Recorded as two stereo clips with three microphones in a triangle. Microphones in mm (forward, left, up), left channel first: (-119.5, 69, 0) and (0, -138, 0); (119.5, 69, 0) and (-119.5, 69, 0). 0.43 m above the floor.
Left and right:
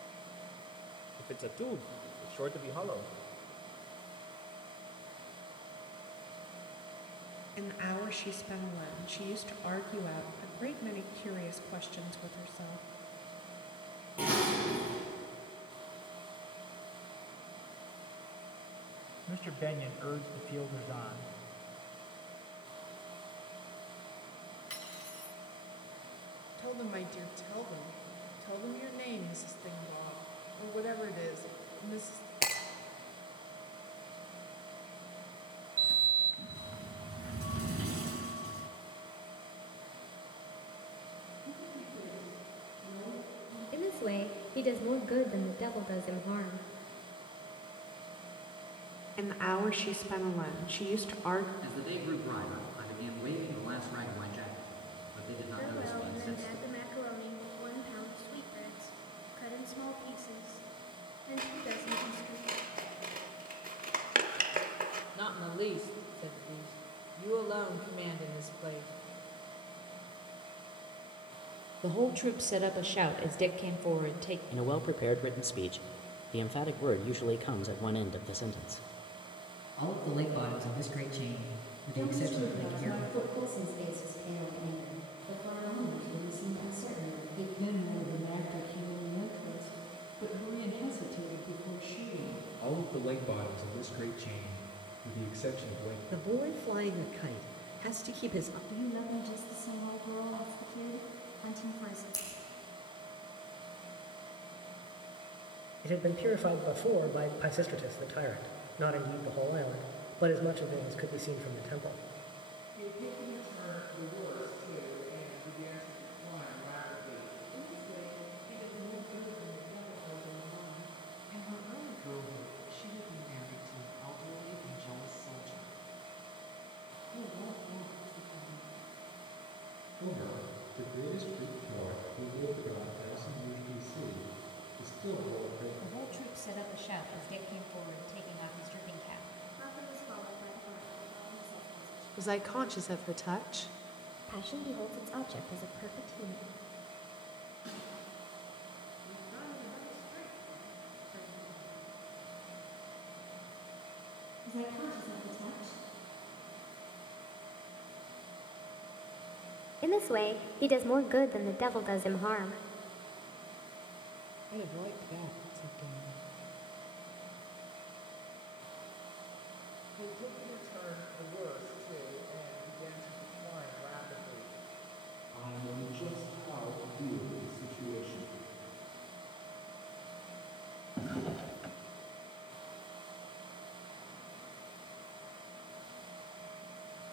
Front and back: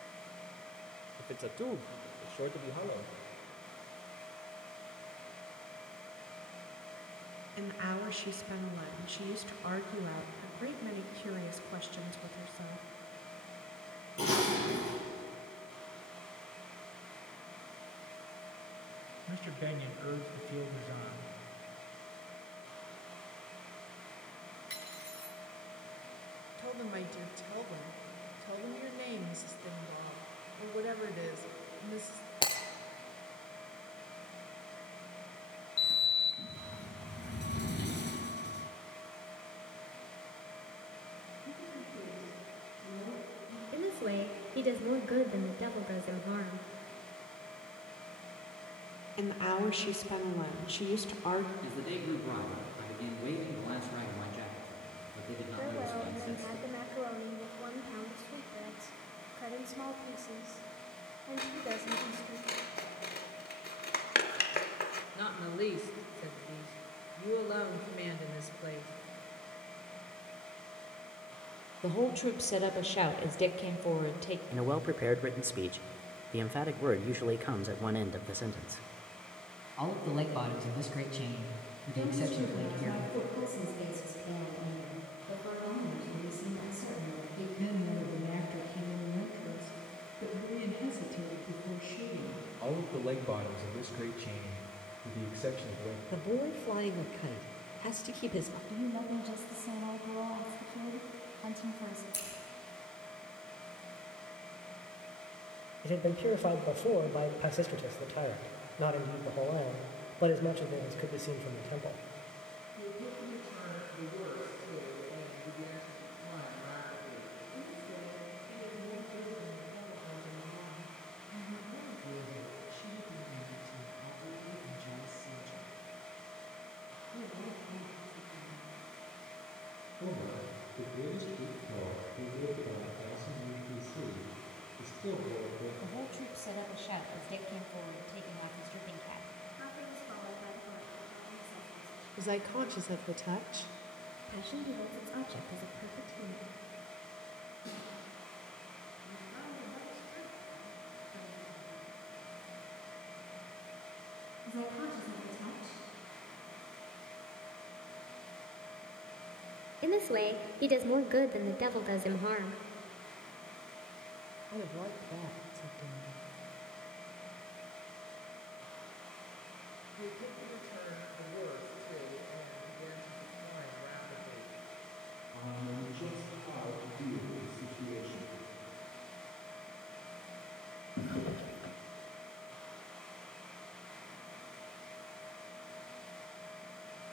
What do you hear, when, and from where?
1.2 s a man speaking: 150° left, 1.0 m; by 3.1 s 10° left, 1.4 m
7.6 s a woman speaking: 160° left, 1.7 m
14.2 s dishes clattering: 20° left, 8 m
19.3 s a man speaking: 160° right, 1.8 m
24.7 s cutlery clinking: 140° left, 2 m
26.6 s a woman speaking: 155° left, 1.6 m
32.4 s breaking glass: 70° left, 1.6 m
35.8 s a sliding door: 40° right, 0.9 m
41.5 s a woman speaking: 35° right, 5 m
43.7 s a woman speaking: 160° left, 1.2 m
49.2 s a woman speaking: 40° left, 1.4 m
51.6 s a man speaking: 65° right, 4.5 m
55.6 s a woman speaking: 105° left, 2 m
61.4 s scissors: 25° right, 0.9 m
65.2 s a woman speaking: 5° right, 1.6 m
71.8 s a woman speaking: 35° right, 1.2 m
74.5 s a man speaking: 110° left, 0.7 m
79.8 s a man speaking: 85° left, 4 m
81.9 s a woman speaking: 50° left, 9.5 m
83.3 s a woman speaking: 5° right, 10 m
87.6 s a woman speaking: 55° left, 4 m
92.6 s a man speaking: 100° left, 2.0 m
96.1 s a man speaking: 45° right, 1.1 m
98.7 s a woman speaking: 115° left, 3.5 m
102.1 s scissors: 45° left, 6.5 m
105.8 s a man speaking: 50° right, 1.4 m
112.8 s a woman speaking: 5° right, 4 m
117.5 s a woman speaking: 5° right, 9 m
121.3 s a woman speaking: 25° left, 4 m
127.1 s a woman speaking: 45° left, 8.5 m
130.0 s a man speaking: 55° right, 8.5 m
135.8 s a woman speaking: 65° left, 3 m
139.6 s a woman speaking: 15° left, 5.5 m
142.2 s a woman speaking: 150° right, 1.0 m
144.3 s a woman speaking: 150° right, 1.6 m
147.7 s a snare drum: 45° right, 6.5 m
149.1 s a woman speaking: 20° left, 6.5 m
154.5 s a woman speaking: straight ahead, 4.5 m
159.8 s a woman speaking: 160° right, 1.0 m
164.5 s a woman speaking: 110° right, 1.5 m
170.0 s a woman speaking: 10° left, 1.8 m
175.3 s a man speaking: 35° left, 10 m
181.0 s a drawer: 30° left, 0.8 m